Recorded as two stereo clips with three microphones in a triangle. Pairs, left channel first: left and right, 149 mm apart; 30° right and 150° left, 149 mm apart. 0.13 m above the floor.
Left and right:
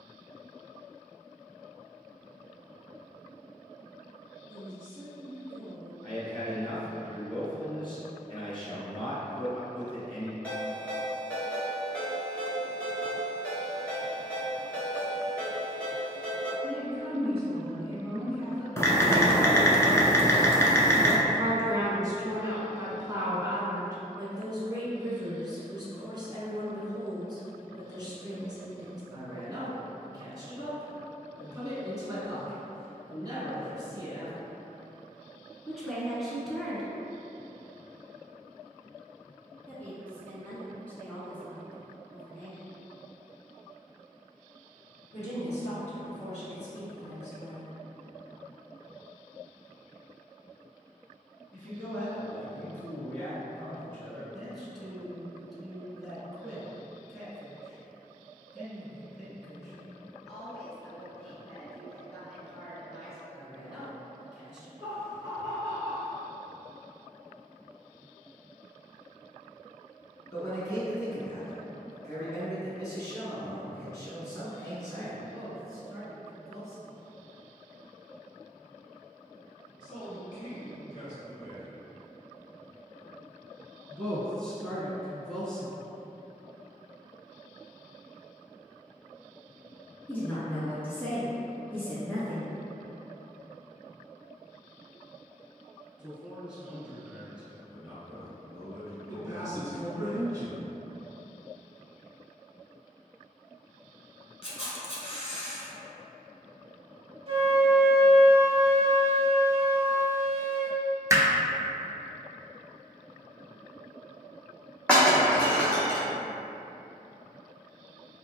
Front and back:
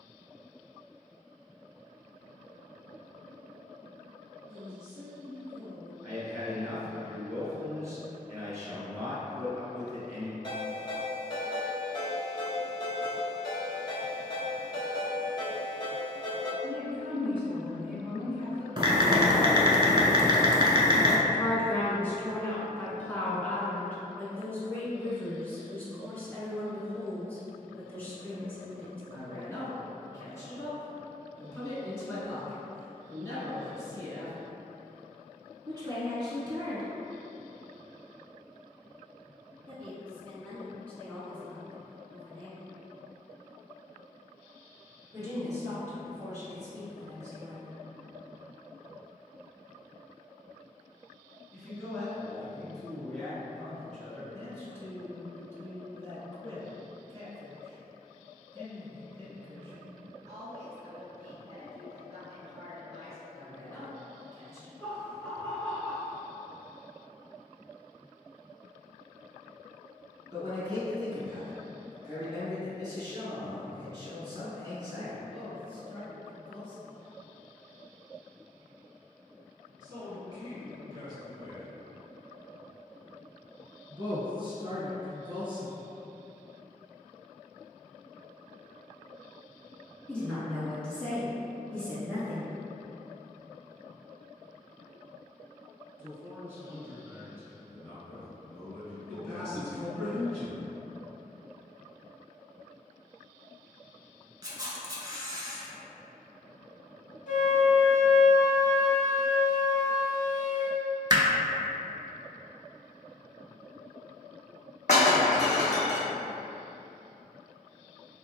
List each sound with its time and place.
4.5 s a woman speaking: 105° left, 1.5 m; by 5.9 s 5° left, 1.6 m
6.0 s a man speaking: 100° left, 1.3 m
10.4 s a ringtone: 10° left, 1.4 m
16.6 s a woman speaking: 45° right, 1.4 m
18.8 s typing on a keyboard: 140° left, 0.6 m
21.3 s a woman speaking: 90° right, 1.1 m
24.2 s a woman speaking: 95° right, 1.1 m
29.1 s a man speaking: 75° right, 1.6 m
35.7 s a woman speaking: 175° left, 1.3 m
39.7 s a woman speaking: 30° left, 1.1 m
45.1 s a woman speaking: 90° left, 2.0 m
51.5 s a man speaking: 45° left, 1.4 m
54.3 s a man speaking: straight ahead, 1.0 m
60.2 s a woman speaking: 120° left, 1.3 m
63.3 s a man speaking: 15° right, 1.2 m
64.8 s laughter: 90° right, 1.1 m
70.3 s a man speaking: 125° left, 1.8 m
75.2 s a woman speaking: 5° right, 1.4 m
79.8 s a man speaking: 100° left, 2.0 m
83.9 s a woman speaking: 170° left, 1.2 m
90.1 s a woman speaking: 40° left, 1.1 m
96.0 s a man speaking: 160° right, 1.1 m
97.7 s a man speaking: straight ahead, 1.5 m
99.1 s a man speaking: 115° right, 1.7 m
104.4 s a camera shutter: 100° left, 0.7 m
107.3 s a flute: 45° right, 1.0 m
111.1 s hammering: 155° right, 0.5 m
114.9 s breaking glass: 5° left, 1.2 m